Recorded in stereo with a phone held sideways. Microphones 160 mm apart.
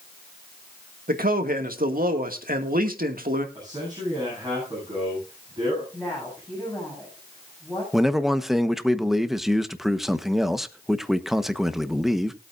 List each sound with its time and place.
1.1 s a man speaking: 65° right (ahead or behind), 2 m
3.5 s a man speaking: 25° right (ahead or behind), 9 m
5.9 s a woman speaking: centre (ahead or behind), 8 m
7.9 s a man speaking: centre (ahead or behind), 1.1 m